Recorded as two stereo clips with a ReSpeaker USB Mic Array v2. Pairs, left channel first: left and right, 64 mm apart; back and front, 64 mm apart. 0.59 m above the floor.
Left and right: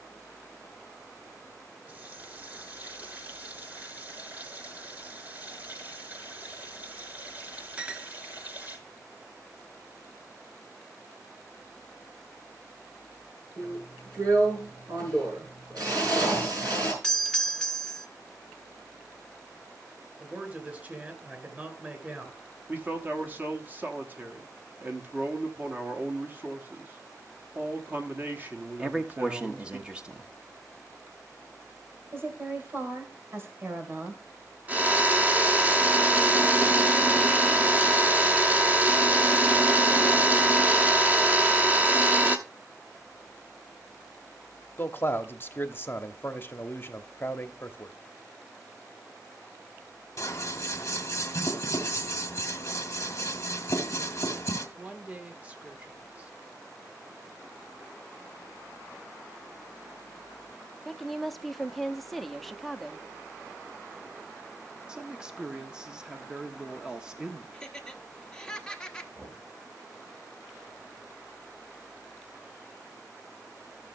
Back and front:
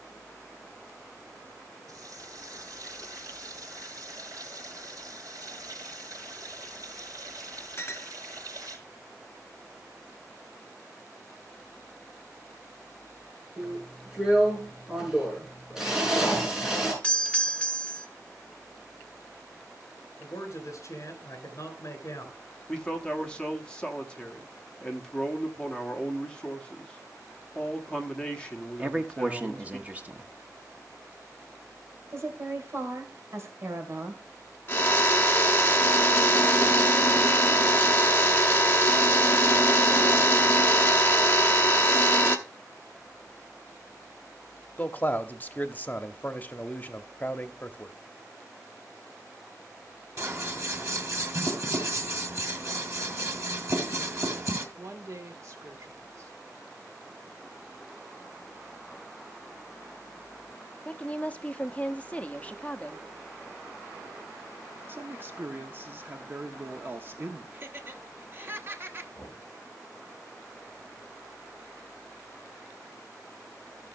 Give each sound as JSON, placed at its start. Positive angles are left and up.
{"t": 1.9, "sound": "a running tap", "azimuth_deg": -30, "distance_m": 5.5}
{"t": 7.8, "sound": "a clink", "azimuth_deg": -155, "distance_m": 0.7}
{"t": 13.6, "sound": "a drill", "azimuth_deg": -80, "distance_m": 5.5}
{"t": 17.0, "sound": "a doorbell", "azimuth_deg": 145, "distance_m": 1.0}
{"t": 20.2, "sound": "a man speaking", "azimuth_deg": -150, "distance_m": 3.0}
{"t": 22.7, "sound": "a man speaking", "azimuth_deg": -120, "distance_m": 1.4}
{"t": 28.8, "sound": "a man speaking", "azimuth_deg": -35, "distance_m": 1.1}
{"t": 32.1, "sound": "a woman speaking", "azimuth_deg": -40, "distance_m": 2.0}
{"t": 34.7, "sound": "a drill", "azimuth_deg": -145, "distance_m": 1.0}
{"t": 44.8, "sound": "a man speaking", "azimuth_deg": 130, "distance_m": 0.8}
{"t": 50.2, "sound": "scissors", "azimuth_deg": 40, "distance_m": 2.0}
{"t": 54.8, "sound": "a woman speaking", "azimuth_deg": -25, "distance_m": 1.2}
{"t": 60.9, "sound": "a woman speaking", "azimuth_deg": 175, "distance_m": 0.6}
{"t": 64.9, "sound": "a man speaking", "azimuth_deg": -20, "distance_m": 1.1}
{"t": 67.5, "sound": "laughter", "azimuth_deg": 20, "distance_m": 1.2}
{"t": 69.2, "sound": "knocking", "azimuth_deg": -145, "distance_m": 7.5}